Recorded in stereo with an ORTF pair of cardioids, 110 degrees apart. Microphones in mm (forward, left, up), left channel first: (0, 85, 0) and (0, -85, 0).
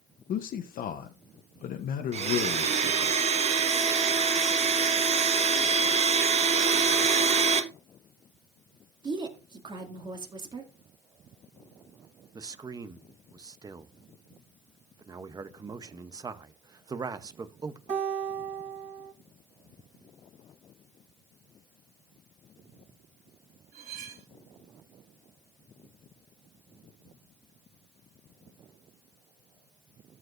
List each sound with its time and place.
0.3 s a man speaking: 55° left, 0.9 m
2.1 s a blender: 40° right, 1.4 m
9.0 s a woman speaking: 25° right, 2.5 m
12.3 s a man speaking: 25° right, 0.8 m
17.9 s a guitar: 40° right, 6 m
23.7 s cutlery clinking: 60° right, 3.5 m